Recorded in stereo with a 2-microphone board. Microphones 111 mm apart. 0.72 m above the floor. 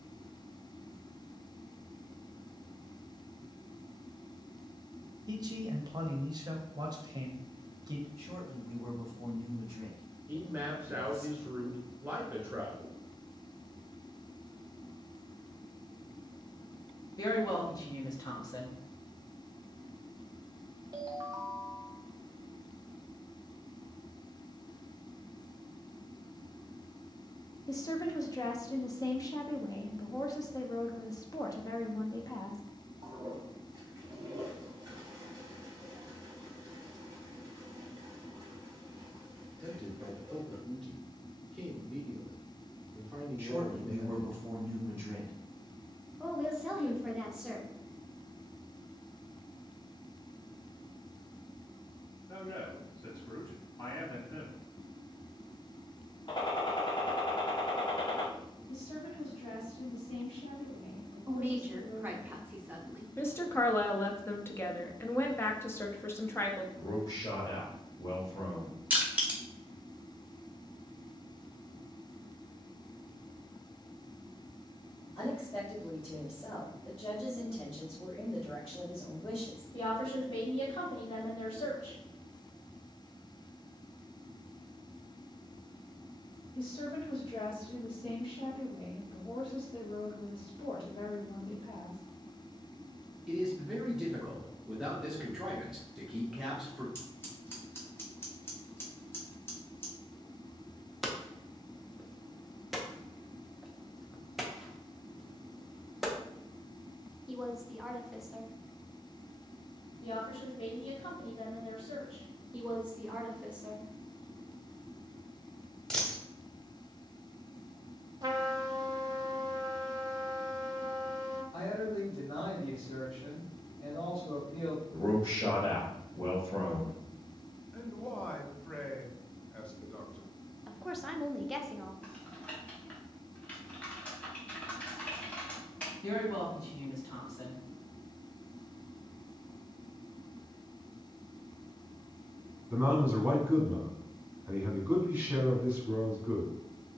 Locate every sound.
5.3 s a man speaking: 35° right (ahead or behind), 0.7 m
8.2 s a man speaking: 30° left (ahead or behind), 1.2 m
10.3 s a man speaking: 15° right (ahead or behind), 1.3 m
17.2 s a woman speaking: 35° left (ahead or behind), 0.9 m
20.9 s a ringtone: 35° right (ahead or behind), 0.7 m
27.7 s a woman speaking: 35° left (ahead or behind), 0.6 m
33.0 s a toilet flushing: 40° right (ahead or behind), 1.0 m
39.6 s a man speaking: centre (ahead or behind), 0.9 m
43.4 s a man speaking: 20° right (ahead or behind), 1.5 m
46.2 s a woman speaking: 5° right (ahead or behind), 0.9 m
52.3 s a man speaking: 30° left (ahead or behind), 1.6 m
56.3 s a gunshot: 50° left (ahead or behind), 0.9 m
58.7 s a woman speaking: 75° left (ahead or behind), 1.5 m
61.3 s a woman speaking: 15° right (ahead or behind), 0.6 m
63.2 s a woman speaking: 25° left (ahead or behind), 0.5 m
66.8 s a man speaking: 45° left (ahead or behind), 1.3 m
68.9 s crushing: 15° right (ahead or behind), 1.0 m
75.2 s a woman speaking: 45° left (ahead or behind), 1.9 m
79.7 s a woman speaking: 45° left (ahead or behind), 1.6 m
86.5 s a woman speaking: 55° left (ahead or behind), 1.7 m
93.3 s a man speaking: 5° right (ahead or behind), 0.8 m
97.0 s scissors: 20° left (ahead or behind), 1.1 m
101.0 s hammering: centre (ahead or behind), 0.7 m
107.3 s a woman speaking: centre (ahead or behind), 0.6 m
110.0 s a woman speaking: 55° left (ahead or behind), 1.2 m
112.5 s a woman speaking: 10° right (ahead or behind), 1.0 m
115.9 s a dropped coin: 5° left (ahead or behind), 0.9 m
118.2 s a trumpet: 35° right (ahead or behind), 0.6 m
121.5 s a man speaking: 60° left (ahead or behind), 2 m
124.9 s a man speaking: 40° left (ahead or behind), 1.9 m
127.7 s a man speaking: 10° left (ahead or behind), 0.6 m
130.7 s a woman speaking: centre (ahead or behind), 0.5 m
132.0 s typing on a keyboard: 15° left (ahead or behind), 1.0 m
136.0 s a woman speaking: 35° left (ahead or behind), 1.9 m
142.7 s a man speaking: 15° right (ahead or behind), 1.2 m